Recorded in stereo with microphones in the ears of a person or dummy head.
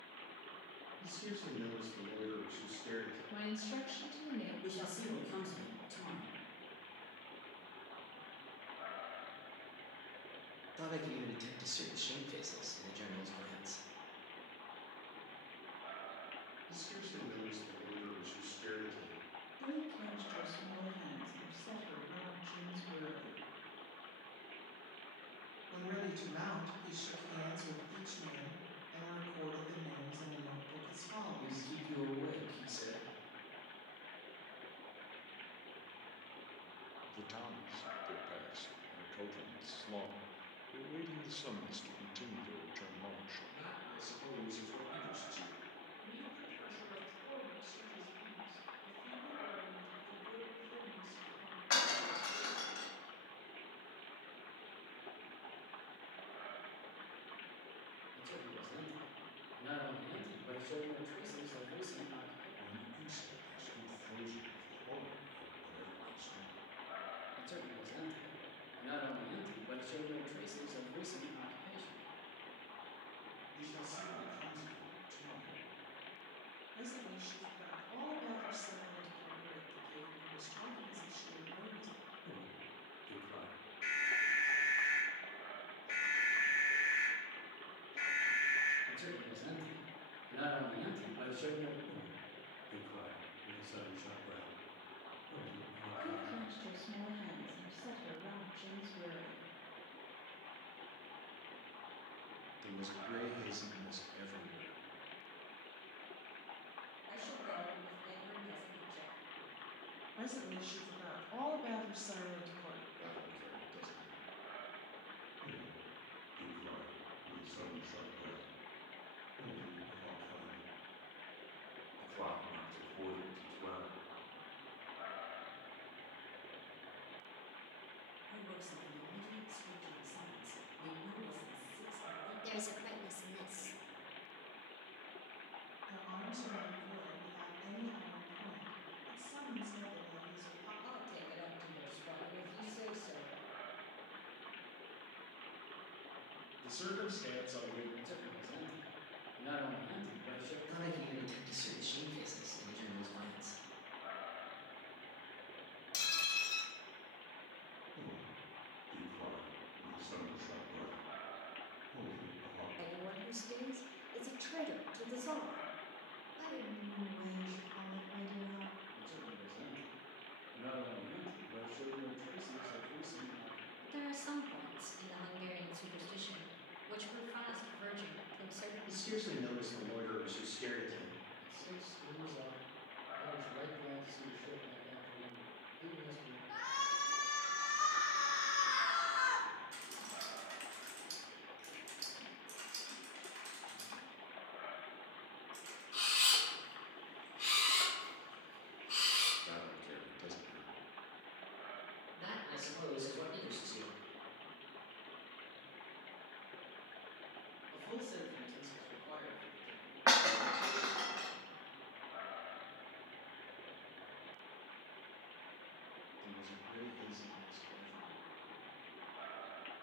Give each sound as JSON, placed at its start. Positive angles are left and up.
{"t": 1.0, "sound": "a man speaking", "side_deg": -55, "distance_m": 1.1}
{"t": 3.3, "sound": "a woman speaking", "side_deg": 40, "distance_m": 0.9}
{"t": 4.6, "sound": "a man speaking", "side_deg": 30, "distance_m": 1.1}
{"t": 10.8, "sound": "a man speaking", "side_deg": -20, "distance_m": 0.6}
{"t": 16.7, "sound": "a man speaking", "side_deg": -55, "distance_m": 1.7}
{"t": 19.6, "sound": "a woman speaking", "side_deg": 80, "distance_m": 1.5}
{"t": 25.7, "sound": "a woman speaking", "side_deg": -65, "distance_m": 1.5}
{"t": 31.4, "sound": "a man speaking", "side_deg": 55, "distance_m": 1.4}
{"t": 37.1, "sound": "a man speaking", "side_deg": 0, "distance_m": 0.5}
{"t": 43.5, "sound": "a man speaking", "side_deg": 60, "distance_m": 0.7}
{"t": 46.0, "sound": "a woman speaking", "side_deg": 85, "distance_m": 1.8}
{"t": 51.7, "sound": "breaking glass", "side_deg": 80, "distance_m": 2.0}
{"t": 58.1, "sound": "a man speaking", "side_deg": 55, "distance_m": 1.6}
{"t": 62.6, "sound": "a man speaking", "side_deg": -65, "distance_m": 1.8}
{"t": 67.4, "sound": "a man speaking", "side_deg": 50, "distance_m": 1.0}
{"t": 73.5, "sound": "a man speaking", "side_deg": 35, "distance_m": 1.5}
{"t": 76.8, "sound": "a woman speaking", "side_deg": -65, "distance_m": 1.5}
{"t": 82.2, "sound": "a man speaking", "side_deg": 90, "distance_m": 0.8}
{"t": 83.8, "sound": "an alarm", "side_deg": 55, "distance_m": 2.0}
{"t": 88.9, "sound": "a man speaking", "side_deg": -75, "distance_m": 1.4}
{"t": 91.9, "sound": "a man speaking", "side_deg": 65, "distance_m": 1.2}
{"t": 96.0, "sound": "a woman speaking", "side_deg": -15, "distance_m": 0.7}
{"t": 102.6, "sound": "a man speaking", "side_deg": -65, "distance_m": 0.7}
{"t": 107.1, "sound": "a woman speaking", "side_deg": -65, "distance_m": 1.6}
{"t": 110.2, "sound": "a woman speaking", "side_deg": -5, "distance_m": 0.6}
{"t": 112.9, "sound": "a man speaking", "side_deg": -25, "distance_m": 0.7}
{"t": 115.4, "sound": "a man speaking", "side_deg": -70, "distance_m": 2.0}
{"t": 122.0, "sound": "a man speaking", "side_deg": -40, "distance_m": 1.5}
{"t": 128.3, "sound": "a woman speaking", "side_deg": -80, "distance_m": 2.0}
{"t": 132.4, "sound": "a woman speaking", "side_deg": 35, "distance_m": 0.7}
{"t": 135.9, "sound": "a woman speaking", "side_deg": -75, "distance_m": 1.9}
{"t": 140.8, "sound": "a woman speaking", "side_deg": 45, "distance_m": 1.1}
{"t": 146.6, "sound": "a man speaking", "side_deg": 5, "distance_m": 1.3}
{"t": 147.9, "sound": "a man speaking", "side_deg": 40, "distance_m": 1.0}
{"t": 150.7, "sound": "a man speaking", "side_deg": -55, "distance_m": 1.4}
{"t": 155.9, "sound": "dishes clattering", "side_deg": 20, "distance_m": 0.7}
{"t": 158.0, "sound": "a man speaking", "side_deg": -60, "distance_m": 1.3}
{"t": 162.8, "sound": "a woman speaking", "side_deg": -15, "distance_m": 0.6}
{"t": 166.3, "sound": "a woman speaking", "side_deg": -80, "distance_m": 1.8}
{"t": 168.9, "sound": "a man speaking", "side_deg": -40, "distance_m": 1.0}
{"t": 173.8, "sound": "a woman speaking", "side_deg": -45, "distance_m": 0.7}
{"t": 178.9, "sound": "a man speaking", "side_deg": 5, "distance_m": 0.9}
{"t": 181.4, "sound": "a man speaking", "side_deg": -45, "distance_m": 1.2}
{"t": 186.5, "sound": "a shout", "side_deg": 45, "distance_m": 0.9}
{"t": 189.7, "sound": "typing on a keyboard", "side_deg": -80, "distance_m": 1.2}
{"t": 195.9, "sound": "a camera shutter", "side_deg": 40, "distance_m": 1.0}
{"t": 199.4, "sound": "a man speaking", "side_deg": 55, "distance_m": 0.8}
{"t": 202.2, "sound": "a man speaking", "side_deg": -70, "distance_m": 1.2}
{"t": 207.7, "sound": "a man speaking", "side_deg": -60, "distance_m": 1.6}
{"t": 210.1, "sound": "breaking glass", "side_deg": -15, "distance_m": 0.5}
{"t": 216.2, "sound": "a man speaking", "side_deg": -80, "distance_m": 2.0}